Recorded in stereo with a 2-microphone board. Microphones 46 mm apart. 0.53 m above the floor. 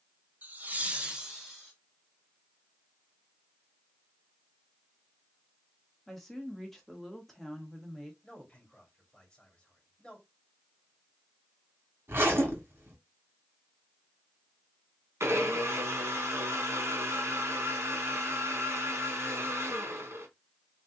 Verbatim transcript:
I soon reached the little town where the maid... No, Pencroft, replied Cyrus Harding. No.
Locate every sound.
0.4 s laughter: 40° right (ahead or behind), 1.0 m; by 1.7 s centre (ahead or behind), 1.2 m
6.1 s a woman speaking: 5° left (ahead or behind), 1.0 m
8.2 s a man speaking: 15° left (ahead or behind), 1.7 m
12.1 s a zipper: 55° right (ahead or behind), 1.2 m
15.2 s a blender: 75° right (ahead or behind), 1.0 m